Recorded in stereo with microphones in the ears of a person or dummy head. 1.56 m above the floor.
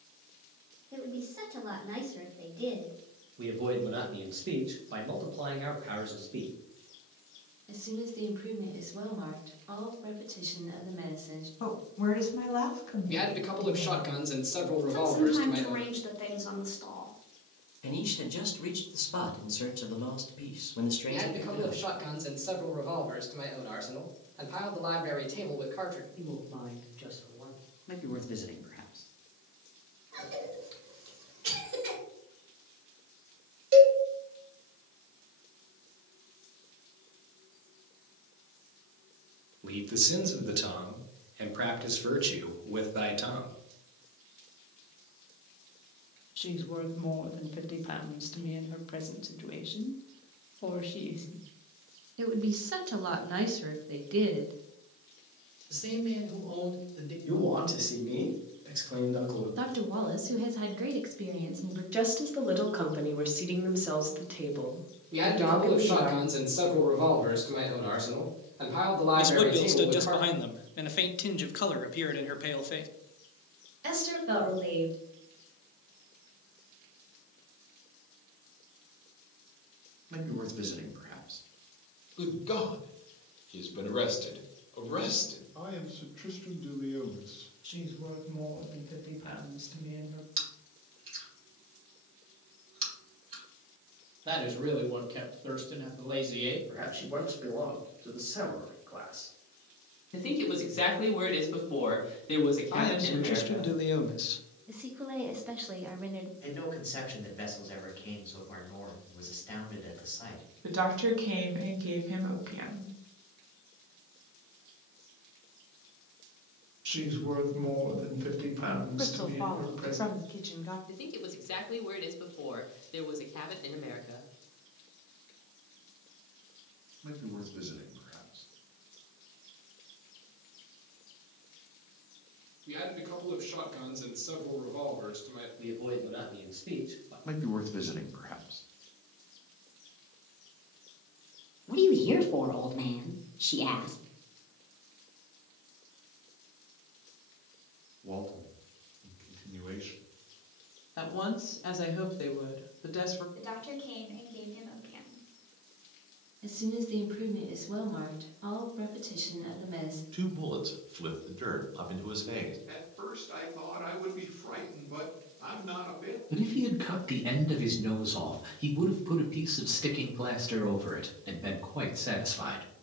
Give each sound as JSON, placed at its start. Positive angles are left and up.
{"t": 0.9, "sound": "a woman speaking", "side_deg": -25, "distance_m": 1.6}
{"t": 3.4, "sound": "a man speaking", "side_deg": -55, "distance_m": 0.7}
{"t": 7.7, "sound": "a woman speaking", "side_deg": -10, "distance_m": 1.2}
{"t": 11.6, "sound": "a woman speaking", "side_deg": 50, "distance_m": 1.0}
{"t": 13.1, "sound": "a man speaking", "side_deg": 10, "distance_m": 1.3}
{"t": 14.8, "sound": "a woman speaking", "side_deg": 30, "distance_m": 0.8}
{"t": 17.8, "sound": "a man speaking", "side_deg": 80, "distance_m": 0.6}
{"t": 21.1, "sound": "a man speaking", "side_deg": -15, "distance_m": 1.5}
{"t": 26.2, "sound": "a man speaking", "side_deg": -15, "distance_m": 1.4}
{"t": 27.9, "sound": "a man speaking", "side_deg": 40, "distance_m": 0.6}
{"t": 30.1, "sound": "a cough", "side_deg": -55, "distance_m": 1.2}
{"t": 33.7, "sound": "a cowbell", "side_deg": -75, "distance_m": 1.2}
{"t": 39.6, "sound": "a man speaking", "side_deg": -50, "distance_m": 0.9}
{"t": 46.4, "sound": "a woman speaking", "side_deg": 40, "distance_m": 0.6}
{"t": 52.2, "sound": "a woman speaking", "side_deg": -75, "distance_m": 0.7}
{"t": 55.7, "sound": "a man speaking", "side_deg": -30, "distance_m": 1.7}
{"t": 57.2, "sound": "a man speaking", "side_deg": -25, "distance_m": 1.6}
{"t": 59.6, "sound": "a woman speaking", "side_deg": -70, "distance_m": 0.8}
{"t": 61.9, "sound": "a woman speaking", "side_deg": -5, "distance_m": 0.9}
{"t": 65.1, "sound": "a man speaking", "side_deg": -30, "distance_m": 1.6}
{"t": 69.2, "sound": "a man speaking", "side_deg": 55, "distance_m": 0.5}
{"t": 73.8, "sound": "a woman speaking", "side_deg": -45, "distance_m": 1.5}
{"t": 80.1, "sound": "a man speaking", "side_deg": -40, "distance_m": 1.2}
{"t": 82.2, "sound": "a man speaking", "side_deg": 35, "distance_m": 0.9}
{"t": 85.5, "sound": "a man speaking", "side_deg": 5, "distance_m": 0.6}
{"t": 87.6, "sound": "a woman speaking", "side_deg": 25, "distance_m": 2.0}
{"t": 90.4, "sound": "chewing", "side_deg": -35, "distance_m": 2.0}
{"t": 94.2, "sound": "a man speaking", "side_deg": -20, "distance_m": 1.2}
{"t": 96.7, "sound": "a man speaking", "side_deg": -20, "distance_m": 1.7}
{"t": 100.1, "sound": "a man speaking", "side_deg": 35, "distance_m": 1.2}
{"t": 102.7, "sound": "a man speaking", "side_deg": 60, "distance_m": 0.6}
{"t": 104.7, "sound": "a woman speaking", "side_deg": -15, "distance_m": 0.6}
{"t": 106.4, "sound": "a man speaking", "side_deg": 15, "distance_m": 2.0}
{"t": 110.6, "sound": "a woman speaking", "side_deg": -70, "distance_m": 0.9}
{"t": 116.8, "sound": "a woman speaking", "side_deg": -55, "distance_m": 1.3}
{"t": 119.0, "sound": "a woman speaking", "side_deg": 10, "distance_m": 0.5}
{"t": 120.9, "sound": "a man speaking", "side_deg": 85, "distance_m": 0.5}
{"t": 127.0, "sound": "a man speaking", "side_deg": -85, "distance_m": 0.9}
{"t": 132.7, "sound": "a man speaking", "side_deg": -75, "distance_m": 0.9}
{"t": 135.6, "sound": "a man speaking", "side_deg": -50, "distance_m": 0.8}
{"t": 137.2, "sound": "a man speaking", "side_deg": 5, "distance_m": 0.5}
{"t": 141.7, "sound": "a woman speaking", "side_deg": 20, "distance_m": 0.8}
{"t": 148.0, "sound": "a man speaking", "side_deg": -45, "distance_m": 0.9}
{"t": 151.0, "sound": "a woman speaking", "side_deg": 70, "distance_m": 0.5}
{"t": 153.3, "sound": "a woman speaking", "side_deg": 15, "distance_m": 1.3}
{"t": 156.4, "sound": "a woman speaking", "side_deg": -35, "distance_m": 1.8}
{"t": 160.1, "sound": "a man speaking", "side_deg": -25, "distance_m": 0.8}
{"t": 162.7, "sound": "a man speaking", "side_deg": -60, "distance_m": 1.0}
{"t": 166.3, "sound": "a man speaking", "side_deg": -20, "distance_m": 0.7}